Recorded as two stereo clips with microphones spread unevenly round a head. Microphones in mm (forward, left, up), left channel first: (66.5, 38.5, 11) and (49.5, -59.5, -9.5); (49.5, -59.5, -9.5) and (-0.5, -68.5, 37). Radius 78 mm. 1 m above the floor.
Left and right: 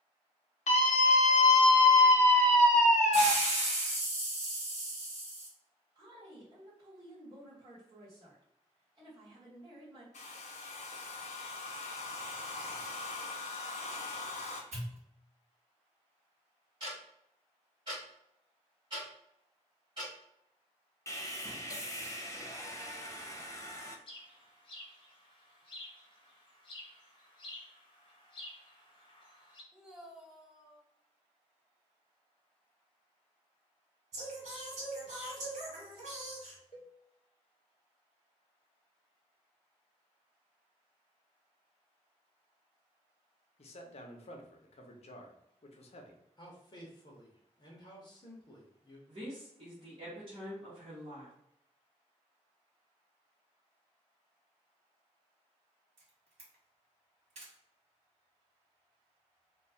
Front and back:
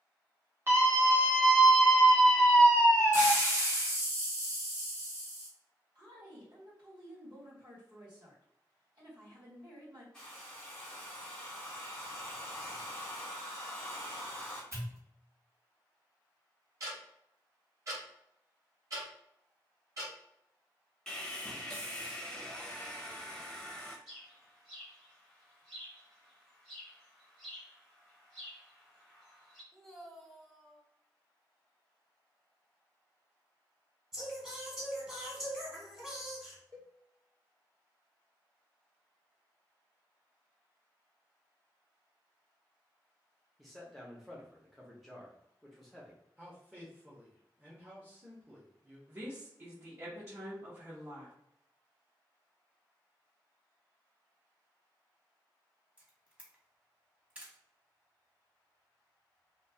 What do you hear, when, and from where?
0.7 s a scream: 105° left, 0.8 m; by 3.3 s 25° right, 0.9 m
3.1 s a hiss: 130° right, 1.4 m
6.0 s a woman speaking: 155° right, 1.3 m
10.1 s a hair dryer: 90° left, 0.6 m
14.7 s a pop: 130° right, 1.4 m
16.8 s ticking: 165° right, 1.3 m
21.1 s sawing: 15° left, 0.7 m
24.1 s a bird: 55° left, 0.8 m
29.7 s a man speaking: 30° right, 0.9 m
34.1 s singing: 120° right, 1.6 m
36.7 s a cowbell: 135° left, 0.8 m
43.6 s a man speaking: 70° left, 0.6 m
46.4 s a man speaking: 55° left, 0.7 m
49.1 s a woman speaking: 105° right, 1.1 m
56.0 s a camera shutter: 100° right, 1.4 m